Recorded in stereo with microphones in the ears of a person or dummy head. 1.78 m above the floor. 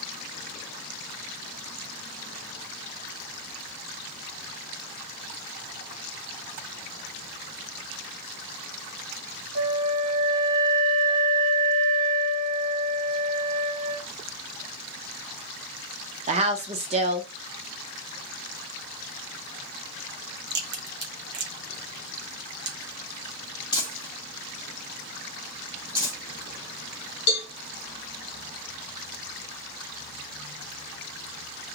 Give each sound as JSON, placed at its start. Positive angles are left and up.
{"t": 9.6, "sound": "a flute", "side_deg": -35, "distance_m": 1.6}
{"t": 16.3, "sound": "a woman speaking", "side_deg": -35, "distance_m": 0.7}
{"t": 20.5, "sound": "a crack", "side_deg": -50, "distance_m": 1.0}
{"t": 23.7, "sound": "crumpling", "side_deg": 20, "distance_m": 0.8}
{"t": 27.3, "sound": "a cowbell", "side_deg": 35, "distance_m": 1.1}